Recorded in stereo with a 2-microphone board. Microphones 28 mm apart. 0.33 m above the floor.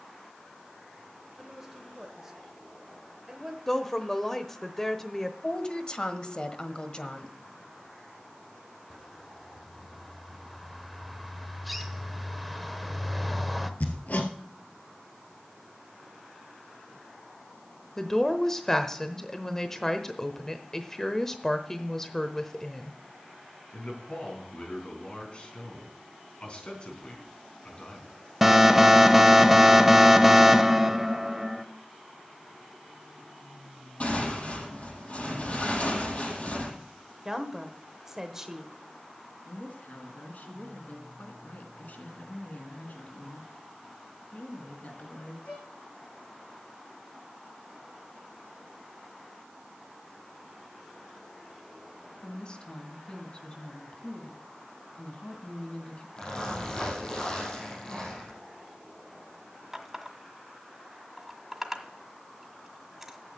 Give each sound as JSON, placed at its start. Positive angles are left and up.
{"t": 1.4, "sound": "a woman speaking", "side_deg": -15, "distance_m": 1.2}
{"t": 3.7, "sound": "a woman speaking", "side_deg": 15, "distance_m": 0.9}
{"t": 5.4, "sound": "a woman speaking", "side_deg": 35, "distance_m": 1.3}
{"t": 8.9, "sound": "a bird", "side_deg": 0, "distance_m": 1.1}
{"t": 13.8, "sound": "hammering", "side_deg": 70, "distance_m": 1.9}
{"t": 18.0, "sound": "a woman speaking", "side_deg": 15, "distance_m": 0.9}
{"t": 23.7, "sound": "a man speaking", "side_deg": 40, "distance_m": 4.0}
{"t": 28.4, "sound": "an alarm", "side_deg": -10, "distance_m": 0.8}
{"t": 34.0, "sound": "tearing paper", "side_deg": 55, "distance_m": 8.0}
{"t": 37.2, "sound": "a woman speaking", "side_deg": -15, "distance_m": 1.3}
{"t": 39.5, "sound": "a woman speaking", "side_deg": 70, "distance_m": 3.0}
{"t": 45.5, "sound": "a violin", "side_deg": 55, "distance_m": 7.0}
{"t": 52.2, "sound": "a woman speaking", "side_deg": 35, "distance_m": 2.0}
{"t": 56.2, "sound": "a zipper", "side_deg": 30, "distance_m": 4.5}
{"t": 59.7, "sound": "a running tap", "side_deg": -15, "distance_m": 1.5}